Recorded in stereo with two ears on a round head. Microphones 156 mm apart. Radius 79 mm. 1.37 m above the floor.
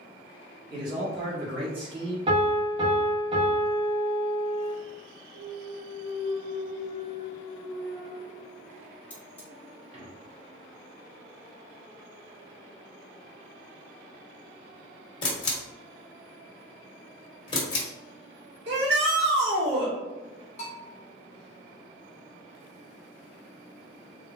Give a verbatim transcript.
It is all part of a great scheme.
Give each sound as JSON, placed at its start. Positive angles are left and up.
{"t": 0.7, "sound": "a man speaking", "side_deg": -30, "distance_m": 1.8}
{"t": 2.3, "sound": "a piano", "side_deg": -30, "distance_m": 1.0}
{"t": 5.3, "sound": "a clunk", "side_deg": -35, "distance_m": 1.1}
{"t": 9.1, "sound": "cutlery clinking", "side_deg": 10, "distance_m": 1.2}
{"t": 15.2, "sound": "a camera shutter", "side_deg": 25, "distance_m": 1.3}
{"t": 18.7, "sound": "a shout", "side_deg": -65, "distance_m": 1.8}
{"t": 20.6, "sound": "a bell", "side_deg": 40, "distance_m": 1.3}